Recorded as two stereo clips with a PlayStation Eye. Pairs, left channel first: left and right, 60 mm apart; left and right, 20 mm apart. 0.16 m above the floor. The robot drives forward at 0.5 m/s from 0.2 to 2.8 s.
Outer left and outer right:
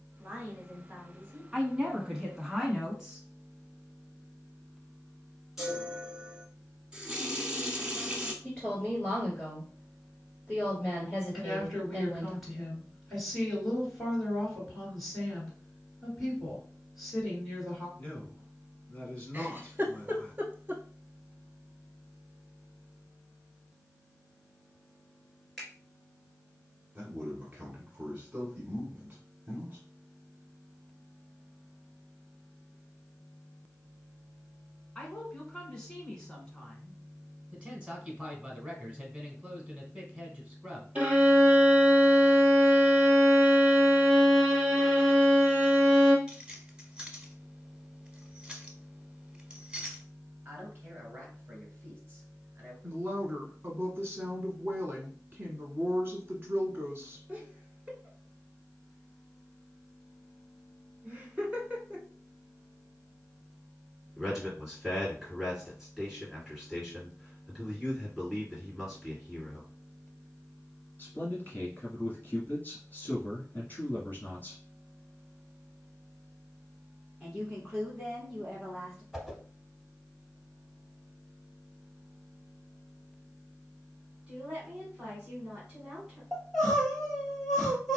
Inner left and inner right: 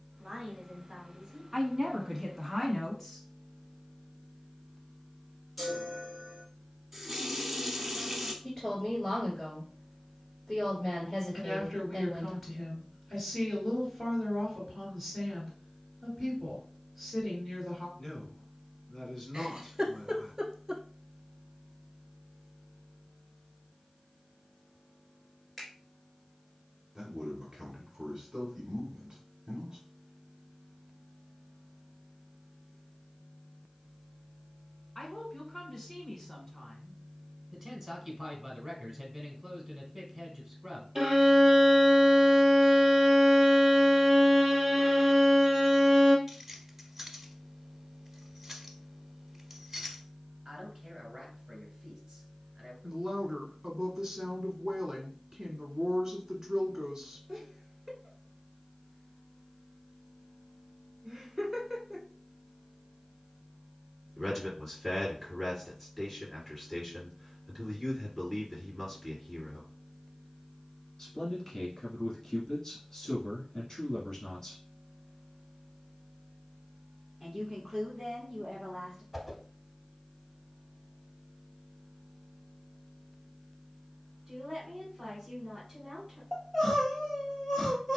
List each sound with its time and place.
0.2 s a woman speaking: 25° right (ahead or behind), 2.0 m
1.5 s a woman speaking: 10° right (ahead or behind), 1.0 m
5.6 s a chime: 5° right (ahead or behind), 1.4 m
6.9 s a running tap: 15° right (ahead or behind), 0.7 m
8.4 s a woman speaking: 15° left (ahead or behind), 1.7 m
11.3 s a woman speaking: centre (ahead or behind), 2 m
18.0 s a man speaking: 20° left (ahead or behind), 1.2 m
19.3 s a giggle: 35° right (ahead or behind), 0.7 m
25.6 s a finger snap: 10° left (ahead or behind), 1.9 m
26.9 s a man speaking: 30° right (ahead or behind), 1.2 m
35.0 s a woman speaking: 10° left (ahead or behind), 1.3 m
37.5 s a man speaking: 25° right (ahead or behind), 1.1 m
41.0 s a violin: 25° right (ahead or behind), 1.1 m
46.3 s keys jangling: 15° right (ahead or behind), 0.8 m
50.5 s a man speaking: 35° right (ahead or behind), 2.0 m
52.8 s a woman speaking: 35° right (ahead or behind), 1.3 m
57.3 s laughter: 25° right (ahead or behind), 1.2 m
64.2 s a man speaking: 5° right (ahead or behind), 1.9 m
71.0 s a man speaking: 30° left (ahead or behind), 1.6 m
77.2 s a woman speaking: centre (ahead or behind), 1.3 m
79.1 s a whoosh: 5° right (ahead or behind), 0.8 m
84.3 s a woman speaking: 20° right (ahead or behind), 1.5 m
86.3 s crying: 5° left (ahead or behind), 1.3 m